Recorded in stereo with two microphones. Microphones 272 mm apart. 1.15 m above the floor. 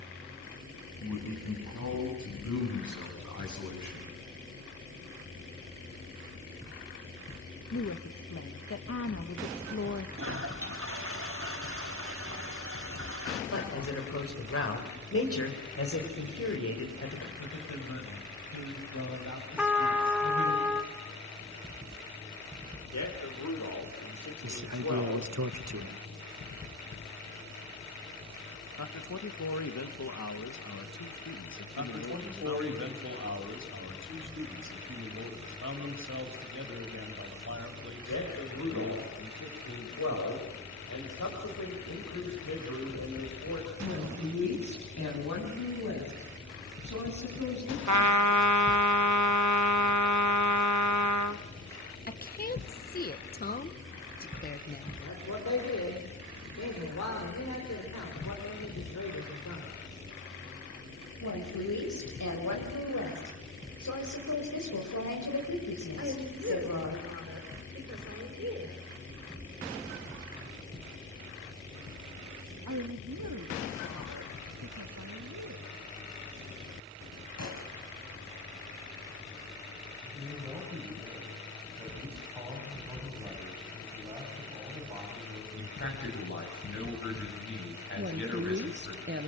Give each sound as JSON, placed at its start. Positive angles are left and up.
{"t": 1.0, "sound": "a man speaking", "side_deg": 85, "distance_m": 9.0}
{"t": 7.7, "sound": "a woman speaking", "side_deg": 50, "distance_m": 1.2}
{"t": 10.2, "sound": "a toilet flushing", "side_deg": -50, "distance_m": 1.0}
{"t": 13.5, "sound": "a man speaking", "side_deg": 50, "distance_m": 4.5}
{"t": 17.4, "sound": "a man speaking", "side_deg": 85, "distance_m": 6.5}
{"t": 19.6, "sound": "a trumpet", "side_deg": -5, "distance_m": 1.7}
{"t": 22.9, "sound": "a man speaking", "side_deg": 85, "distance_m": 4.5}
{"t": 24.4, "sound": "a man speaking", "side_deg": -65, "distance_m": 1.1}
{"t": 28.8, "sound": "a man speaking", "side_deg": 65, "distance_m": 1.7}
{"t": 31.8, "sound": "a man speaking", "side_deg": -45, "distance_m": 3.5}
{"t": 38.1, "sound": "a man speaking", "side_deg": 80, "distance_m": 5.0}
{"t": 43.8, "sound": "a woman speaking", "side_deg": 80, "distance_m": 9.0}
{"t": 47.9, "sound": "a trumpet", "side_deg": -80, "distance_m": 0.9}
{"t": 52.1, "sound": "a woman speaking", "side_deg": 30, "distance_m": 1.1}
{"t": 55.0, "sound": "a man speaking", "side_deg": 70, "distance_m": 4.0}
{"t": 61.2, "sound": "a woman speaking", "side_deg": 75, "distance_m": 6.0}
{"t": 66.0, "sound": "a woman speaking", "side_deg": -45, "distance_m": 5.0}
{"t": 72.7, "sound": "a woman speaking", "side_deg": -90, "distance_m": 1.6}
{"t": 77.4, "sound": "a thud", "side_deg": 65, "distance_m": 3.5}
{"t": 80.0, "sound": "a man speaking", "side_deg": -20, "distance_m": 7.5}
{"t": 85.6, "sound": "a man speaking", "side_deg": 40, "distance_m": 7.0}
{"t": 88.0, "sound": "a woman speaking", "side_deg": -40, "distance_m": 1.2}